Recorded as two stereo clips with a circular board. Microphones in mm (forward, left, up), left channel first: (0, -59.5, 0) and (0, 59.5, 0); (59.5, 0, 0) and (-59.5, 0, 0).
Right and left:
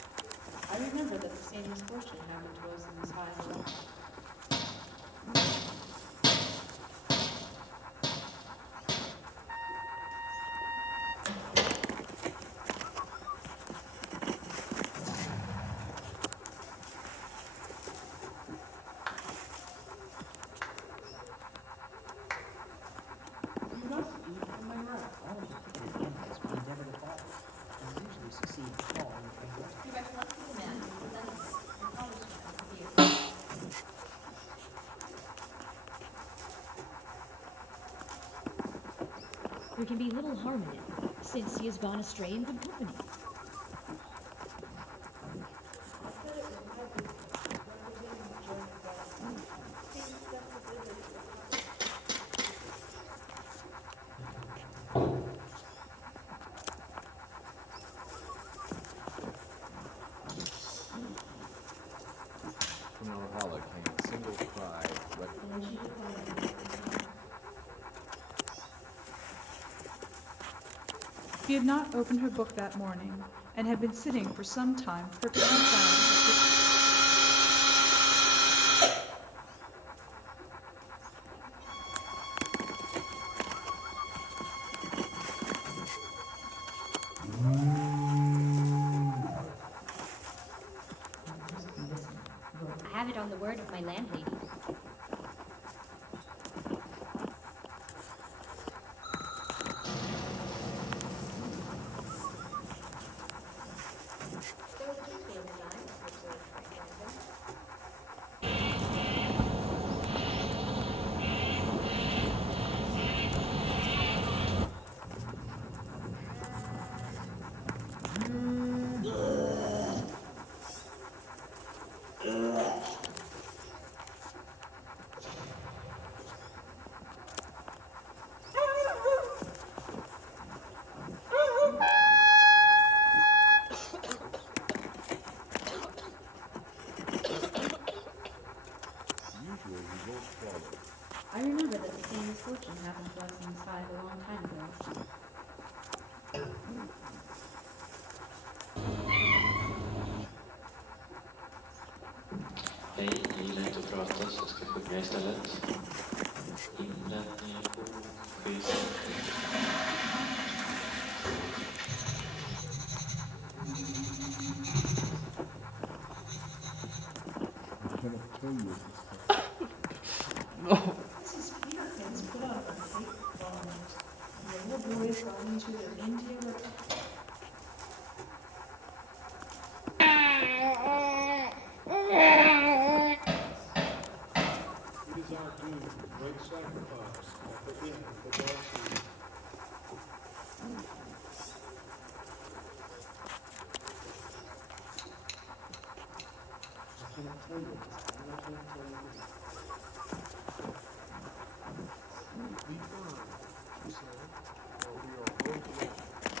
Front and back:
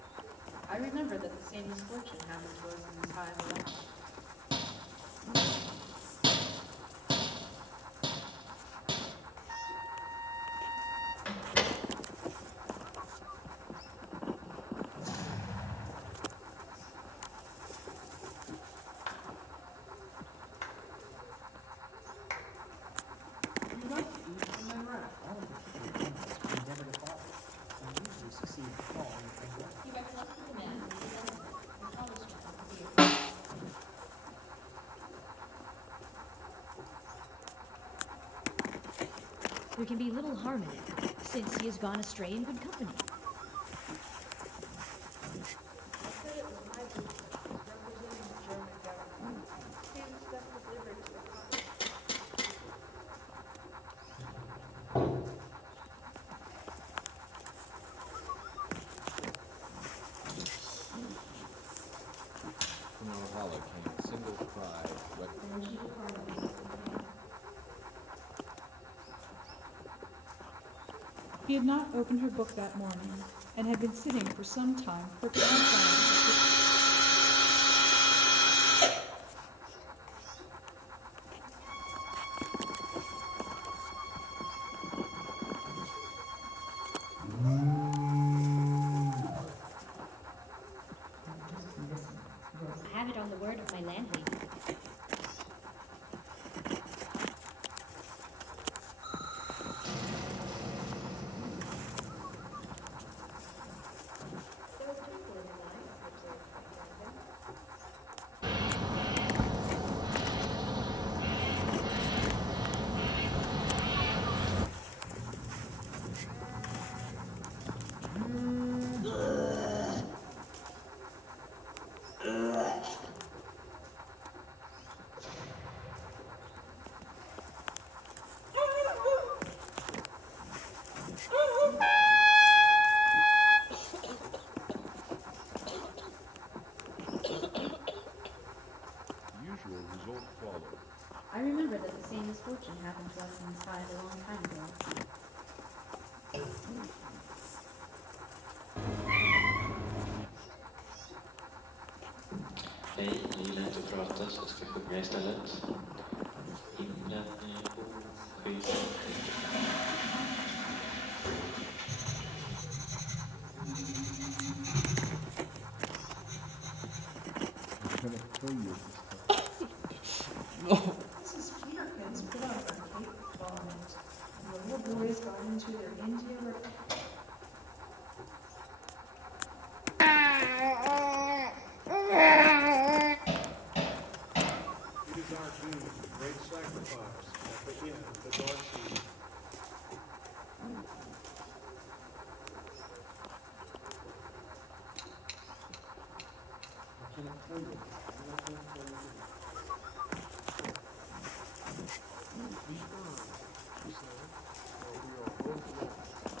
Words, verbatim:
I remember that the same misfortune happened to us in this high Hawaii. You like to eat from my right. All of the people who do this will endeavor to follow, and usually succeed in following the train well. We recollect the man who presented us, the tallish man with the beard. We can be little harm in him, since he has gone astray in good company. I said it was my business, representing the church well. He respectably raised the price. From Valhalla came a single cry, He had not opened her book that morning, and had been sitting for some time perfectly silent. I have it on the word of my landlady. I remember that the same misfortune happened to us in this hive a long time ago. Hej, jag gillar inte att prata så jag ska sjunga istället. Himlen är oskydd. I'm gonna kill you. No. This is Peter Pan's put on for cake bombs. And the little boys got into their India rep- It is our doom, great sacrifice at the end of the dark season. I can't tell you this. I can't tell you this. Be firm, she said, or we are both lost.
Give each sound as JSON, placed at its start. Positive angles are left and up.
{"t": 0.7, "sound": "a woman speaking", "azimuth_deg": 100, "distance_m": 3.0}
{"t": 3.7, "sound": "a rattle", "azimuth_deg": -140, "distance_m": 0.9}
{"t": 9.5, "sound": "a trumpet", "azimuth_deg": 145, "distance_m": 0.7}
{"t": 11.2, "sound": "a door slam", "azimuth_deg": 75, "distance_m": 2.5}
{"t": 15.0, "sound": "an explosion", "azimuth_deg": -45, "distance_m": 0.9}
{"t": 19.1, "sound": "a clap", "azimuth_deg": -5, "distance_m": 1.6}
{"t": 23.7, "sound": "a woman speaking", "azimuth_deg": 65, "distance_m": 1.8}
{"t": 25.2, "sound": "a man speaking", "azimuth_deg": 125, "distance_m": 2.0}
{"t": 29.8, "sound": "a woman speaking", "azimuth_deg": 15, "distance_m": 7.5}
{"t": 33.0, "sound": "a snare drum", "azimuth_deg": 75, "distance_m": 0.6}
{"t": 39.8, "sound": "a woman speaking", "azimuth_deg": -85, "distance_m": 0.8}
{"t": 46.0, "sound": "a woman speaking", "azimuth_deg": 90, "distance_m": 4.0}
{"t": 51.5, "sound": "a gunshot", "azimuth_deg": 40, "distance_m": 1.0}
{"t": 54.2, "sound": "a doorbell", "azimuth_deg": -55, "distance_m": 7.0}
{"t": 60.3, "sound": "tape being pulled", "azimuth_deg": 35, "distance_m": 3.5}
{"t": 63.0, "sound": "a man speaking", "azimuth_deg": 150, "distance_m": 0.9}
{"t": 65.4, "sound": "a woman speaking", "azimuth_deg": -75, "distance_m": 8.5}
{"t": 71.5, "sound": "a woman speaking", "azimuth_deg": 180, "distance_m": 0.9}
{"t": 75.3, "sound": "a drill", "azimuth_deg": 45, "distance_m": 2.0}
{"t": 81.6, "sound": "a violin", "azimuth_deg": -105, "distance_m": 7.0}
{"t": 87.2, "sound": "an alarm", "azimuth_deg": 130, "distance_m": 1.7}
{"t": 91.2, "sound": "a woman speaking", "azimuth_deg": -70, "distance_m": 4.5}
{"t": 92.8, "sound": "a woman speaking", "azimuth_deg": 10, "distance_m": 1.4}
{"t": 99.0, "sound": "an explosion", "azimuth_deg": -135, "distance_m": 1.4}
{"t": 104.8, "sound": "a woman speaking", "azimuth_deg": -5, "distance_m": 3.5}
{"t": 108.4, "sound": "a bird", "azimuth_deg": 125, "distance_m": 0.6}
{"t": 115.0, "sound": "a phone buzzing", "azimuth_deg": 135, "distance_m": 0.6}
{"t": 119.0, "sound": "a scream", "azimuth_deg": 85, "distance_m": 3.0}
{"t": 125.2, "sound": "an explosion", "azimuth_deg": 95, "distance_m": 5.0}
{"t": 128.5, "sound": "a dog barking", "azimuth_deg": 145, "distance_m": 1.2}
{"t": 131.8, "sound": "a trumpet", "azimuth_deg": 95, "distance_m": 0.5}
{"t": 133.7, "sound": "a cough", "azimuth_deg": -5, "distance_m": 0.7}
{"t": 139.3, "sound": "a man speaking", "azimuth_deg": 85, "distance_m": 0.7}
{"t": 141.3, "sound": "a woman speaking", "azimuth_deg": 60, "distance_m": 1.3}
{"t": 146.3, "sound": "a clunk", "azimuth_deg": -155, "distance_m": 1.3}
{"t": 148.8, "sound": "a cat meowing", "azimuth_deg": 110, "distance_m": 0.6}
{"t": 152.3, "sound": "singing", "azimuth_deg": -45, "distance_m": 2.5}
{"t": 158.6, "sound": "a toilet flushing", "azimuth_deg": 5, "distance_m": 4.0}
{"t": 161.9, "sound": "writing", "azimuth_deg": 120, "distance_m": 2.5}
{"t": 167.8, "sound": "a man speaking", "azimuth_deg": -80, "distance_m": 0.9}
{"t": 169.3, "sound": "crying", "azimuth_deg": 165, "distance_m": 0.5}
{"t": 171.2, "sound": "a woman speaking", "azimuth_deg": -60, "distance_m": 4.5}
{"t": 176.6, "sound": "a door slam", "azimuth_deg": 50, "distance_m": 4.5}
{"t": 180.0, "sound": "a baby crying", "azimuth_deg": 120, "distance_m": 0.6}
{"t": 183.3, "sound": "hammering", "azimuth_deg": 10, "distance_m": 7.0}
{"t": 185.1, "sound": "a man speaking", "azimuth_deg": 90, "distance_m": 5.0}
{"t": 188.3, "sound": "a camera shutter", "azimuth_deg": -160, "distance_m": 0.6}
{"t": 195.0, "sound": "scissors", "azimuth_deg": -105, "distance_m": 1.3}
{"t": 197.0, "sound": "a man speaking", "azimuth_deg": -115, "distance_m": 3.5}
{"t": 202.7, "sound": "a man speaking", "azimuth_deg": 40, "distance_m": 1.2}